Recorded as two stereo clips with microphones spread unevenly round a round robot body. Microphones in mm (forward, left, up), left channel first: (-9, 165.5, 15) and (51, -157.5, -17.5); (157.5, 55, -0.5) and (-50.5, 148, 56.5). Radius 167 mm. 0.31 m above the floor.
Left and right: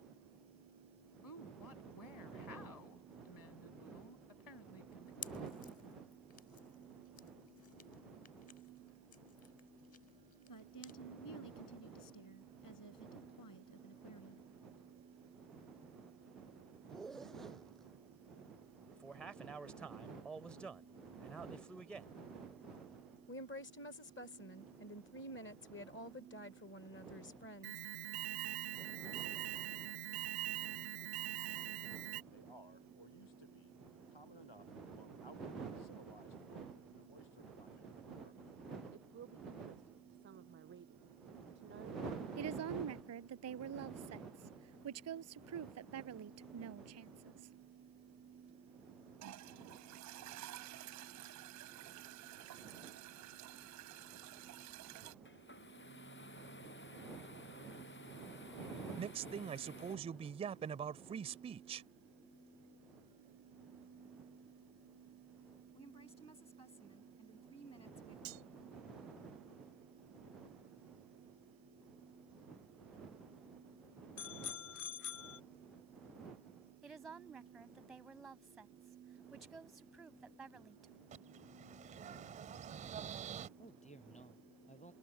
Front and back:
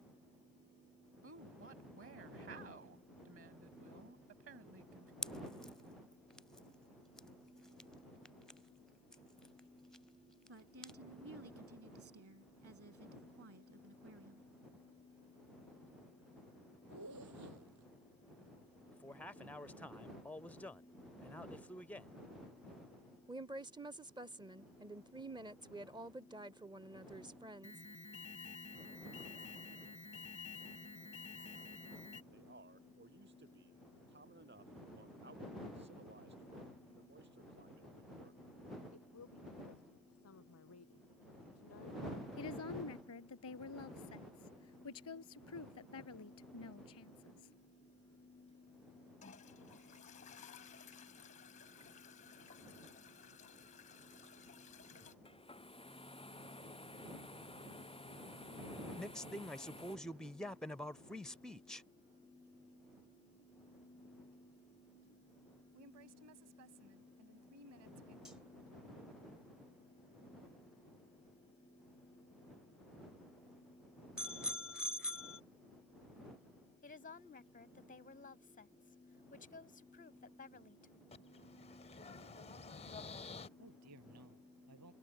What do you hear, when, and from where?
1.2 s a woman speaking: 130° left
5.2 s a pop: 55° left
10.5 s a woman speaking: 135° left
16.9 s a zipper: 170° right
18.9 s a man speaking: 5° left
23.3 s a woman speaking: 75° left
27.6 s an alarm: 85° right
32.3 s a man speaking: 120° left
38.9 s a woman speaking: 20° right
42.4 s a woman speaking: 35° right
49.2 s a toilet flushing: 65° right
55.2 s a hair dryer: 45° left
59.0 s a man speaking: 65° right
65.7 s a woman speaking: 175° left
68.2 s cutlery clinking: 105° right
74.2 s a bicycle bell: 65° left
76.8 s a woman speaking: 5° left
81.1 s a bird: 30° right
83.6 s a man speaking: 170° left